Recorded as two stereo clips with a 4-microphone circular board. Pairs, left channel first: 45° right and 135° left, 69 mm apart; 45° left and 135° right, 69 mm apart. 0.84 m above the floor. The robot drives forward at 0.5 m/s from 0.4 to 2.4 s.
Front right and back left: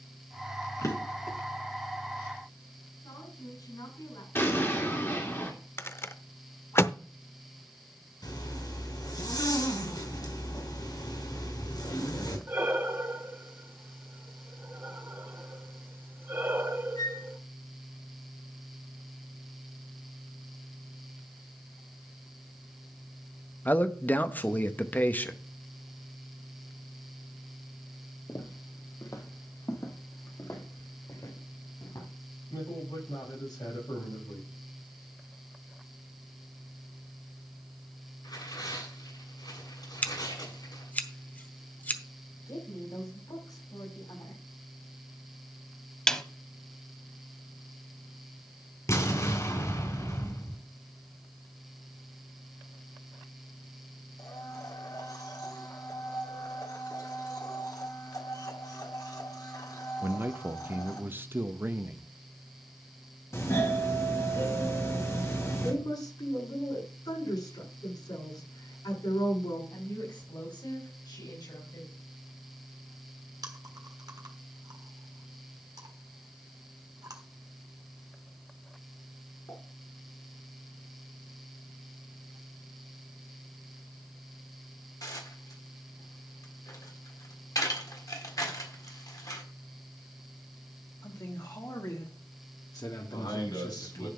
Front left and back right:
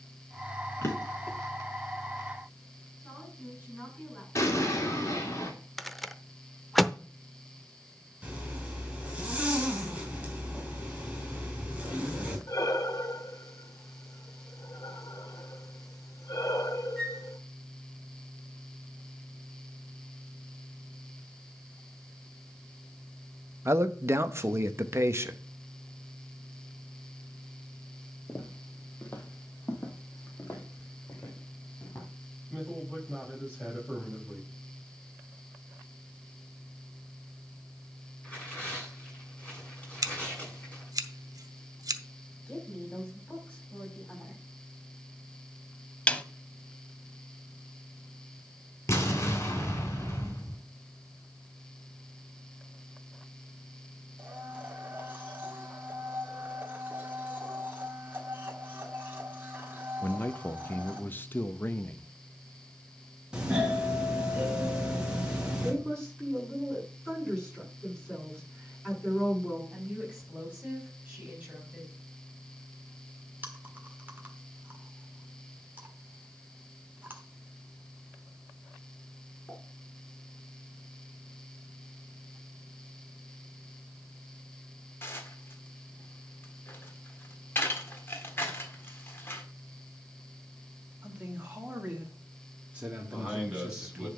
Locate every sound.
0.8 s a drawer: 10° right, 2.5 m
3.0 s a woman speaking: 25° right, 7.5 m
4.3 s an explosion: 5° left, 2 m
5.8 s a rattle: 40° right, 0.5 m
8.2 s a zipper: 60° right, 4 m
12.5 s breathing: 80° left, 1.1 m
17.0 s a flute: 45° right, 5.5 m
23.6 s a man speaking: 100° right, 0.8 m
28.3 s footsteps: 20° right, 1.3 m; by 32.1 s 10° right, 3.5 m
32.5 s a man speaking: 40° right, 6 m
38.2 s tearing paper: 25° right, 7 m
40.0 s scissors: 110° right, 0.9 m
42.5 s a woman speaking: 30° right, 5 m
46.1 s a snare drum: 20° left, 0.7 m
48.9 s an explosion: 5° right, 3 m
54.2 s a blender: 75° right, 1.7 m
60.0 s a man speaking: 90° left, 0.7 m
63.3 s a doorbell: 65° right, 2 m
65.6 s a woman speaking: 40° right, 7 m
69.7 s a woman speaking: 60° right, 4 m
73.4 s chewing: 160° left, 1.4 m
79.5 s a pop: 15° right, 3 m
85.0 s dishes clattering: 15° right, 1.5 m
91.0 s a man speaking: 70° right, 1.3 m
93.1 s a man speaking: 50° right, 6.5 m